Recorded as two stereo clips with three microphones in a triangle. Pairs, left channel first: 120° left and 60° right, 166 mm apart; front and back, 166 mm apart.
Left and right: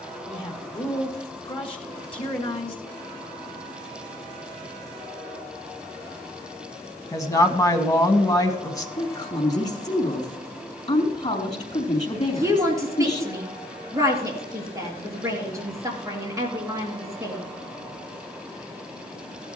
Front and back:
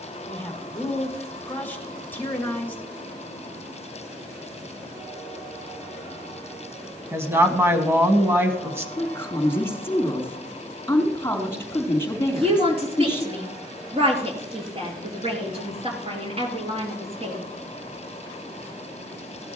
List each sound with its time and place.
0.3 s a man speaking: 75° left, 2.5 m
7.1 s a woman speaking: 135° left, 1.3 m
9.0 s a woman speaking: 75° left, 3.5 m
12.2 s a woman speaking: 130° right, 3.5 m